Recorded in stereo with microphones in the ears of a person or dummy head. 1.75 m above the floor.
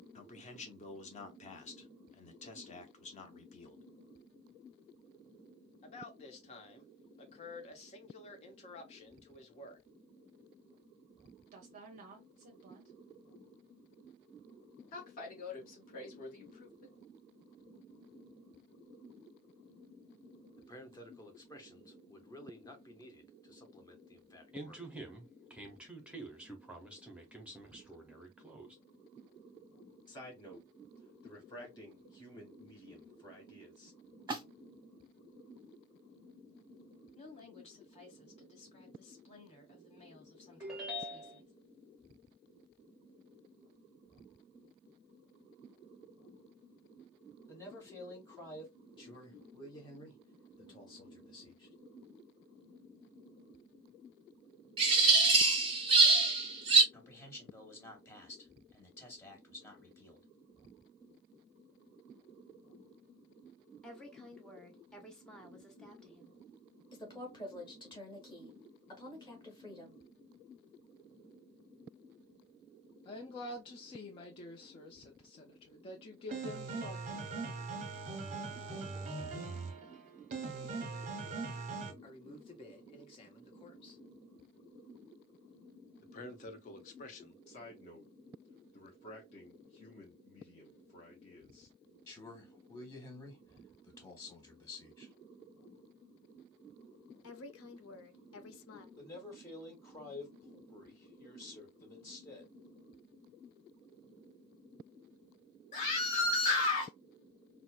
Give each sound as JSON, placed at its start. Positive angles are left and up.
{"t": 0.1, "sound": "a man speaking", "side_deg": 35, "distance_m": 0.7}
{"t": 5.8, "sound": "a man speaking", "side_deg": 35, "distance_m": 0.9}
{"t": 11.5, "sound": "a woman speaking", "side_deg": -45, "distance_m": 0.7}
{"t": 14.9, "sound": "a woman speaking", "side_deg": 50, "distance_m": 1.2}
{"t": 20.6, "sound": "a man speaking", "side_deg": 20, "distance_m": 0.7}
{"t": 24.5, "sound": "a man speaking", "side_deg": -5, "distance_m": 0.7}
{"t": 30.1, "sound": "a man speaking", "side_deg": 25, "distance_m": 2.5}
{"t": 34.3, "sound": "a splash", "side_deg": -20, "distance_m": 0.6}
{"t": 37.1, "sound": "a woman speaking", "side_deg": 40, "distance_m": 1.8}
{"t": 40.6, "sound": "a ringtone", "side_deg": 0, "distance_m": 0.8}
{"t": 47.5, "sound": "a man speaking", "side_deg": 20, "distance_m": 1.9}
{"t": 49.0, "sound": "a man speaking", "side_deg": 25, "distance_m": 0.8}
{"t": 54.8, "sound": "a bird", "side_deg": -35, "distance_m": 1.1}
{"t": 56.9, "sound": "a man speaking", "side_deg": 15, "distance_m": 1.6}
{"t": 63.8, "sound": "a woman speaking", "side_deg": 5, "distance_m": 1.0}
{"t": 66.9, "sound": "a woman speaking", "side_deg": 25, "distance_m": 1.4}
{"t": 73.0, "sound": "a woman speaking", "side_deg": 30, "distance_m": 0.6}
{"t": 76.3, "sound": "a piano", "side_deg": -45, "distance_m": 0.9}
{"t": 82.0, "sound": "a man speaking", "side_deg": 35, "distance_m": 0.9}
{"t": 86.0, "sound": "a man speaking", "side_deg": 45, "distance_m": 0.8}
{"t": 87.5, "sound": "a man speaking", "side_deg": 30, "distance_m": 0.7}
{"t": 92.1, "sound": "a man speaking", "side_deg": 20, "distance_m": 1.7}
{"t": 97.2, "sound": "a woman speaking", "side_deg": 85, "distance_m": 0.8}
{"t": 99.0, "sound": "a man speaking", "side_deg": 20, "distance_m": 1.4}
{"t": 105.7, "sound": "a scream", "side_deg": 40, "distance_m": 2.0}